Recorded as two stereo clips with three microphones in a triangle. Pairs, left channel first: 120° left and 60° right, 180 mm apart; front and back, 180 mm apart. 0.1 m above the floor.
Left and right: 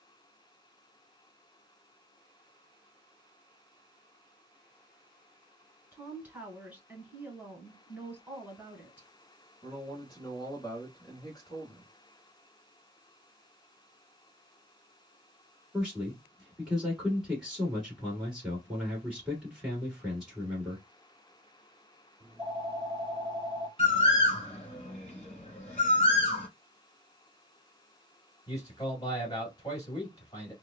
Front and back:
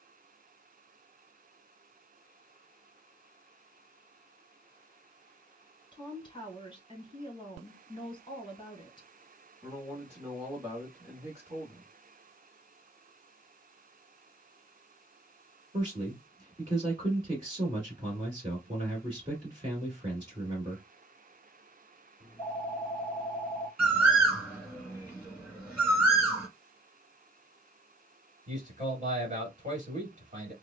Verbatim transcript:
Tom Towers, and he alone, knows all about it. Colonel wanted to know all about it, and Higgs told him. Firstly, because I couldn't take so much upon myself when I have respected family friends to remember. Used to call by about twice a week to find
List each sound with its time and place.
5.9 s a woman speaking: 10° left, 1.2 m
9.6 s a man speaking: 130° left, 1.2 m
15.7 s a man speaking: 145° right, 1.6 m
22.2 s a phone ringing: 50° right, 0.9 m
23.8 s a bird: 110° left, 1.9 m
28.5 s a man speaking: 175° left, 1.9 m